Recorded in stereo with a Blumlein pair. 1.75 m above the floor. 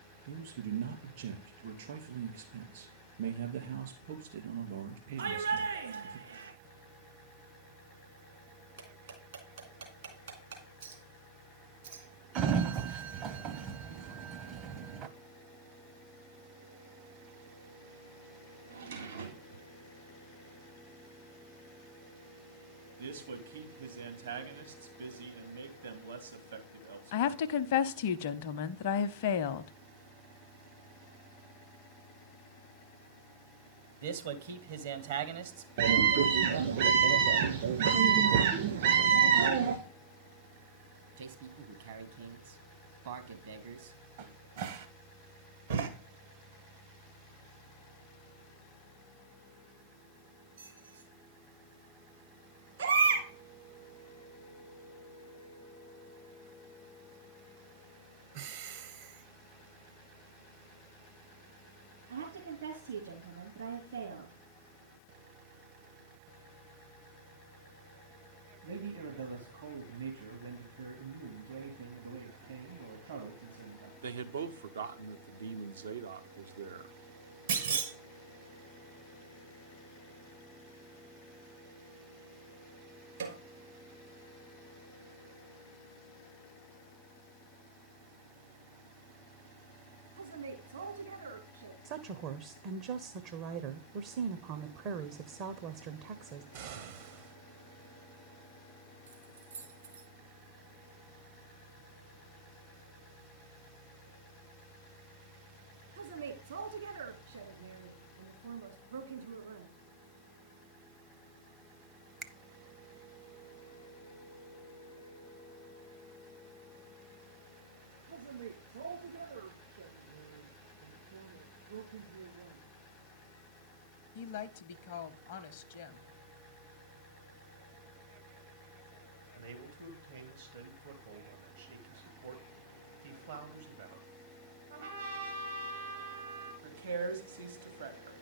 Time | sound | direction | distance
0.3 | a man speaking | 60° right | 2.5 m
5.2 | a shout | 65° right | 3.5 m
8.8 | cutlery clinking | 65° right | 3 m
10.8 | a clink | 65° right | 2.5 m
12.3 | a sliding door | 35° right | 0.9 m
18.7 | a drawer | 70° right | 3 m
23.0 | a man speaking | 70° right | 2.5 m
27.1 | a woman speaking | 50° left | 0.8 m
34.0 | a man speaking | 60° right | 1.5 m
35.8 | a scream | 55° right | 2 m
41.2 | a man speaking | 55° right | 1.7 m
44.2 | a cupboard door | 55° right | 1.3 m
45.7 | a door slam | 70° right | 1.7 m
50.6 | a squeak | 70° right | 4.5 m
52.8 | a baby crying | 65° right | 3.5 m
58.3 | breathing | 55° right | 1.2 m
62.1 | a woman speaking | 65° right | 3.5 m
68.6 | a man speaking | 65° right | 2.5 m
74.0 | a man speaking | 70° right | 0.9 m
77.5 | a clunk | 70° right | 1.9 m
83.2 | a snare drum | 60° right | 3 m
90.2 | a woman speaking | 70° right | 3.5 m
91.8 | a woman speaking | 45° right | 0.9 m
96.5 | an explosion | 55° right | 1.2 m
99.1 | keys jangling | 65° right | 2.5 m
106.0 | a woman speaking | 65° right | 2.5 m
112.2 | a finger snap | 15° right | 0.8 m
118.1 | a woman speaking | 60° right | 3.5 m
124.2 | a woman speaking | 55° left | 0.8 m
129.3 | a man speaking | 65° right | 2 m
134.7 | a trumpet | 65° right | 2 m
136.6 | a woman speaking | 70° right | 2.5 m